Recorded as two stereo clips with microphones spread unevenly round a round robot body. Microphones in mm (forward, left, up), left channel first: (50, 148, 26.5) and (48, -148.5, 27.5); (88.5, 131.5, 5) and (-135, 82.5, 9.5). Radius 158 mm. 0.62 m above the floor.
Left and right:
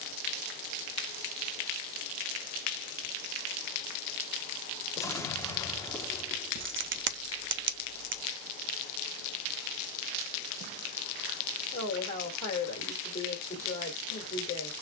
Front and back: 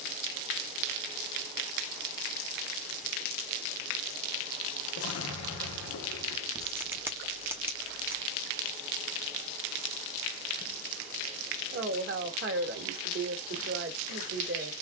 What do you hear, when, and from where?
5.0 s an explosion: 10° left, 0.9 m
6.5 s a crack: 90° right, 0.7 m
11.7 s a woman speaking: 170° left, 1.8 m